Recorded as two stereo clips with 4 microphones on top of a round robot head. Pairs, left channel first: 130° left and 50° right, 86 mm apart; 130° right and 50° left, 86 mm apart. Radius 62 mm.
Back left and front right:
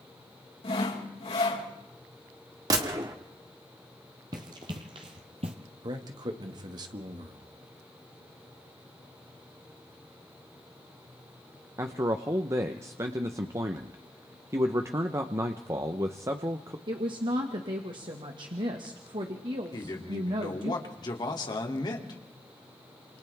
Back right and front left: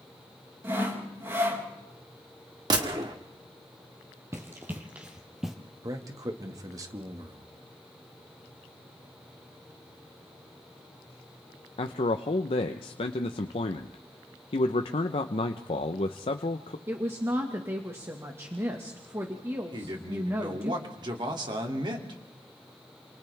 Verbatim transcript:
Correct equipment for the schoolroom. After a whole day spent in this employment, he would return about nightfall with several cook- It was not that they were so much missed, for the eels, he didn't you even know, know what Javasan meant.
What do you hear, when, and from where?
0.6 s sawing: 110° left, 4.5 m
2.7 s a gunshot: 5° left, 1.9 m
4.3 s running footsteps: 10° right, 1.8 m; by 5.5 s 35° right, 1.7 m
5.8 s a man speaking: 5° right, 1.9 m
11.8 s a man speaking: 110° right, 0.9 m
16.9 s a woman speaking: 15° right, 1.8 m
19.7 s a man speaking: 90° left, 3 m